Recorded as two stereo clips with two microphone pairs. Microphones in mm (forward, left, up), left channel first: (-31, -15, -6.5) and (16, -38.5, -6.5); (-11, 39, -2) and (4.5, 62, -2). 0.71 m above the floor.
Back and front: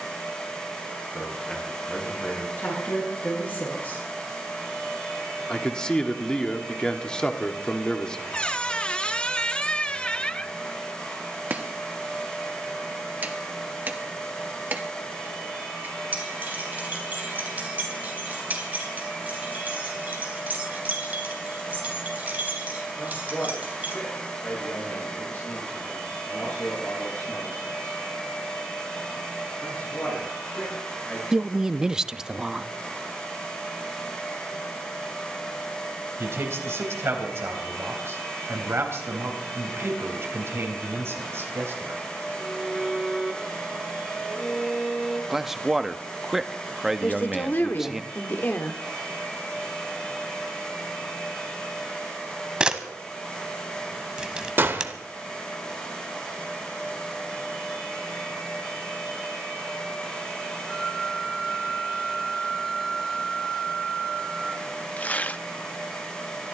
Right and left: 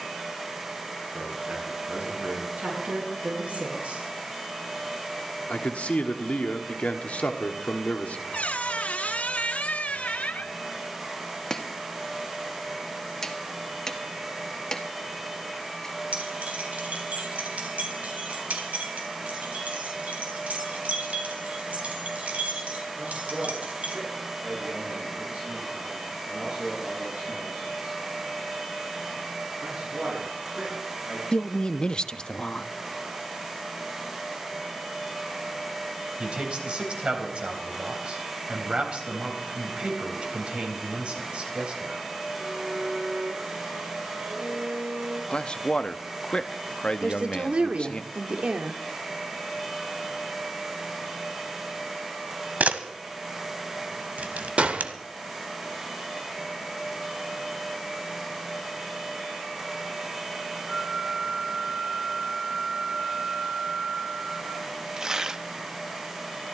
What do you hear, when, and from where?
1.1 s a man speaking: 80° left, 6.5 m
2.6 s a woman speaking: 95° left, 10 m
5.5 s a man speaking: 135° right, 1.6 m
8.3 s a squeak: 140° right, 0.8 m
11.5 s chopping: 60° right, 1.4 m
16.1 s keys jangling: 30° left, 3.5 m
23.0 s a man speaking: 105° left, 10 m
29.6 s a man speaking: 95° left, 8 m
31.3 s a woman speaking: 95° right, 0.5 m
36.2 s a man speaking: 10° left, 4 m
42.4 s a violin: 60° left, 10 m
45.3 s a man speaking: 105° right, 0.7 m
47.0 s a woman speaking: 100° left, 1.6 m
52.6 s a camera shutter: 45° left, 1.2 m
54.6 s a gunshot: 20° left, 1.3 m
60.7 s a flute: 70° left, 4 m
65.0 s tearing paper: 110° left, 0.6 m